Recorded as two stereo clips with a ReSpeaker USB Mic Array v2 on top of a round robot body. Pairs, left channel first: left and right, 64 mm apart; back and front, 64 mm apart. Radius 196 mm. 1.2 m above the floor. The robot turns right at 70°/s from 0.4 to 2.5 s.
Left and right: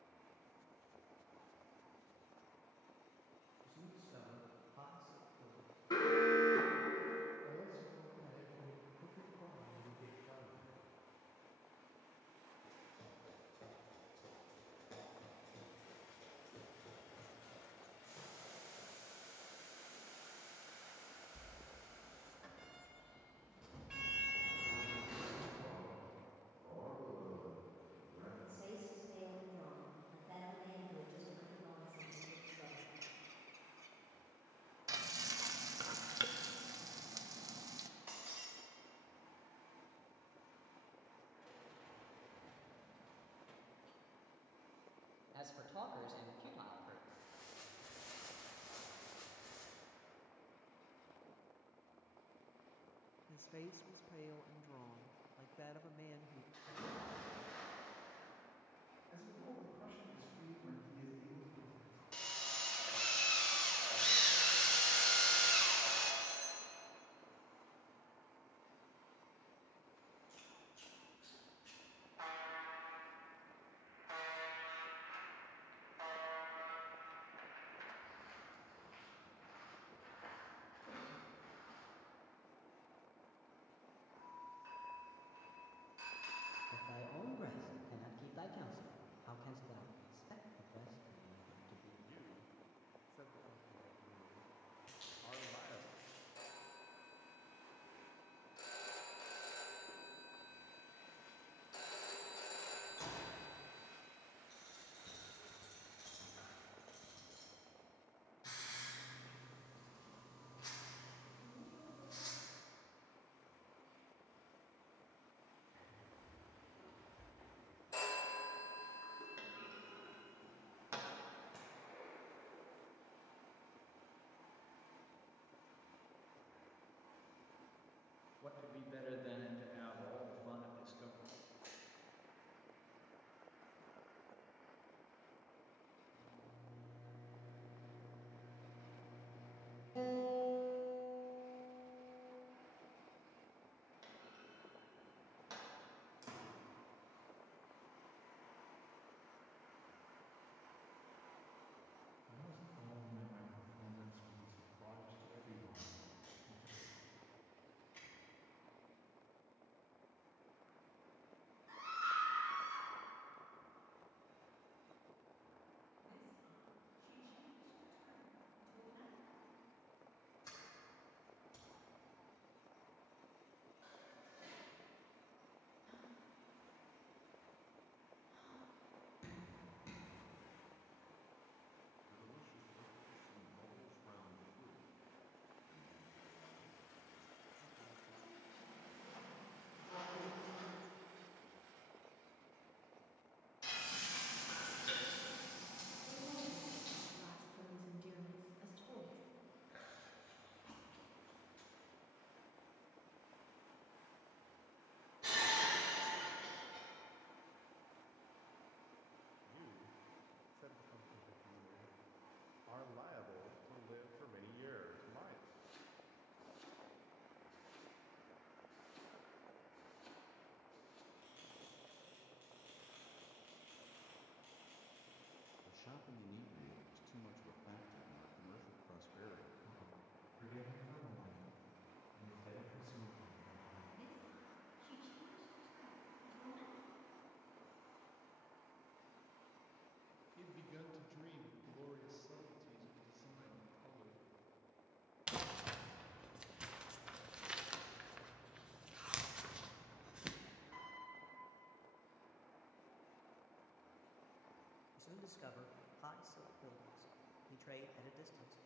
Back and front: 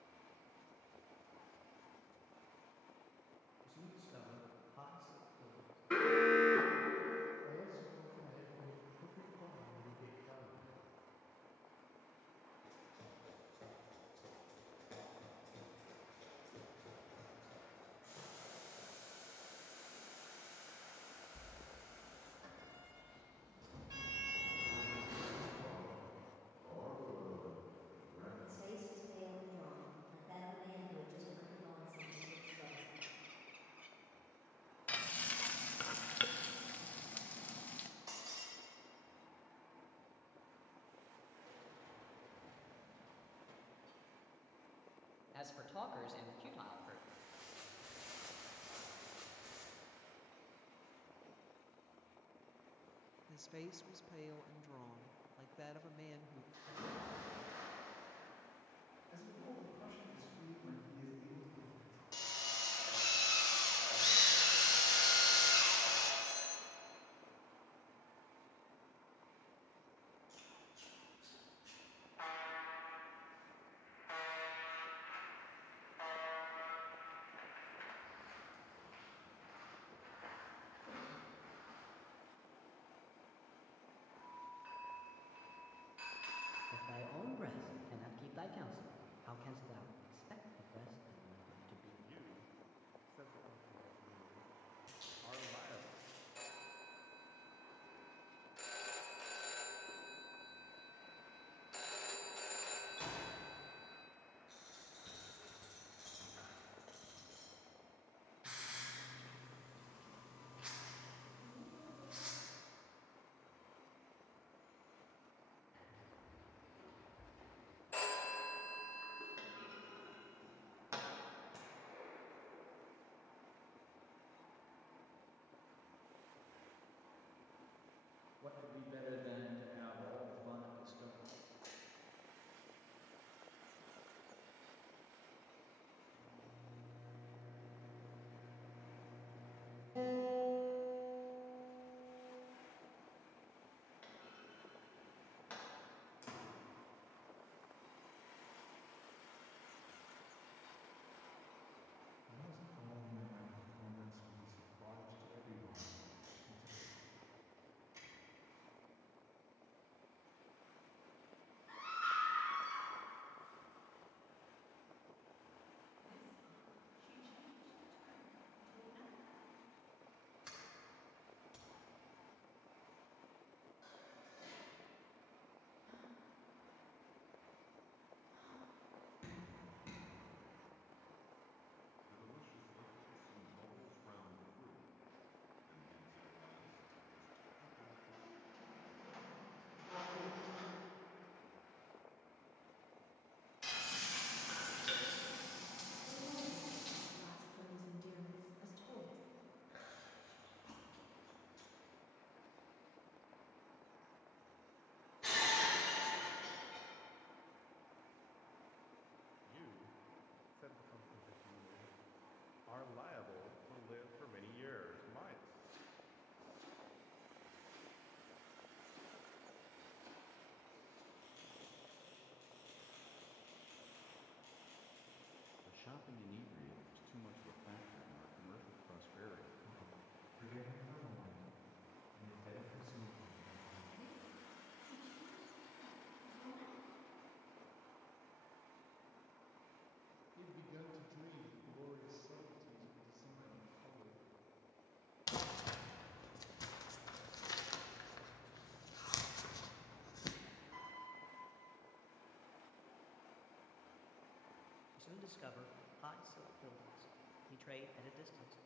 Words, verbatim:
She discovered Hans project, while supporting a effort to feed common with a child. His face was pale and drawn, like that of a man who had just undergone some deep struggle. As for talkers and futile per- His face was pale and drawn, like that of a man who. As a result, the Prussian is freed when he is able to protect France. If thy own breast cannot keep thy counsel, how canst thou expect the breast of another to be? You, said the Prussian gloomily, are liable. What could be better than to have all the fun of discovery? I must own that my performance was a surprise to everyone, even to the king. This time, she changed her strength into a weapon. The delicious liquid soon bubbles round the fruit and gives at last just purple fruit. The loneliness at last took his endearments as toys. You, said the pumpkin continually, are liable to live for many years, might. The shopping inebriate was too much of a factor in our commercial prosperity. Fine. Forgive him for a moment, and instead of pursuing him, let him. This time, she changed her strength into a weapon. He had begun to dream of the glorious subtleties of design and color. He soon discovered high silk buildings. He trade at a distance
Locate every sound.
3.6 s a man speaking: 80° right, 1.1 m
5.9 s an alarm: 105° left, 0.6 m
7.4 s a man speaking: 140° left, 0.8 m
12.6 s running footsteps: 50° left, 1.6 m; by 19.0 s 160° left, 3.5 m
18.0 s boiling: 130° left, 2.0 m
21.4 s a sliding door: 15° right, 1.1 m
25.6 s a man speaking: 85° right, 4 m
28.4 s a woman speaking: 50° right, 1.8 m
31.9 s a bird: 65° right, 0.9 m
34.9 s frying: 115° right, 0.6 m
38.1 s breaking glass: 30° right, 0.6 m
41.4 s a rattle: 15° right, 1.7 m
45.3 s a man speaking: 90° right, 0.8 m
47.1 s tearing paper: 75° left, 1.6 m
53.3 s a woman speaking: 80° left, 0.5 m
56.5 s a splash: 20° left, 3 m
59.1 s a man speaking: 155° right, 3.5 m
62.1 s a drill: 165° left, 0.9 m
66.2 s cutlery clinking: 100° left, 2.5 m
70.3 s chewing: 30° left, 0.8 m
72.2 s a buzzer: 125° right, 0.7 m
78.0 s footsteps: 135° right, 1.3 m; by 81.9 s 50° left, 1.9 m
80.9 s a cough: 140° left, 1.7 m
84.2 s a doorbell: 65° right, 3.5 m
86.7 s a man speaking: 75° left, 0.8 m
92.0 s a man speaking: 50° left, 1.0 m
94.9 s crumpling: 15° left, 0.5 m
96.3 s a phone ringing: 95° left, 0.8 m
103.0 s a gunshot: 115° left, 1.3 m
104.5 s a dropped coin: 85° left, 0.5 m
108.4 s a hiss: 70° left, 1.8 m
111.3 s a woman speaking: 65° left, 4 m
115.7 s footsteps: 120° right, 1.7 m; by 117.7 s 105° left, 2 m
117.9 s a phone ringing: 120° left, 1.4 m
119.4 s a clunk: 45° right, 0.9 m
121.5 s a gunshot: 10° left, 1.0 m
128.4 s a man speaking: 5° left, 1.1 m
131.2 s a camera shutter: 150° right, 2 m
136.1 s a microwave: 65° left, 1.8 m
139.9 s a guitar: 50° left, 2 m
144.0 s a clunk: 115° right, 0.9 m
146.2 s a door slam: 125° right, 1.3 m
152.3 s a man speaking: 35° right, 1.4 m
155.7 s tape being pulled: 30° left, 2.5 m
161.7 s a scream: 120° right, 3 m
166.0 s a woman speaking: 90° right, 4 m
170.4 s a sliding door: 75° left, 4 m
173.8 s dishes clattering: 150° right, 1.7 m
175.9 s a gasp: straight ahead, 2.5 m
179.2 s dripping: 125° left, 3 m
182.1 s a man speaking: 130° left, 1.0 m
188.1 s a squeak: 95° left, 1.1 m
193.6 s frying: 95° left, 2 m
196.1 s a woman speaking: 160° right, 1.8 m
199.7 s chewing: 155° left, 1.0 m
205.2 s breaking glass: 95° right, 1.1 m
209.5 s a man speaking: 110° right, 0.6 m
215.4 s chopping: 10° left, 3 m
221.1 s a bell: 150° right, 3 m
225.7 s a man speaking: 115° left, 0.5 m
229.6 s a man speaking: 75° left, 4 m
233.9 s a woman speaking: 160° right, 3 m
240.4 s a man speaking: straight ahead, 1.2 m
245.3 s crumpling: 170° right, 0.5 m
250.7 s a piano: 30° right, 1.6 m
255.0 s a man speaking: 115° left, 0.8 m